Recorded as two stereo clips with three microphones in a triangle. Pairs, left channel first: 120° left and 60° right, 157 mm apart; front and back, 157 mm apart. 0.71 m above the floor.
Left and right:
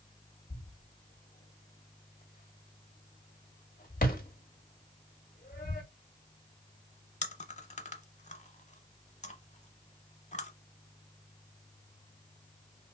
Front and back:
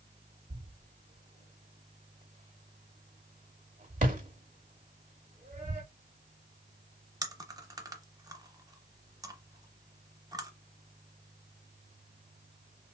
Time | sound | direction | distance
0.5 | a thud | 145° left | 0.8 m
7.2 | chewing | 125° left | 0.6 m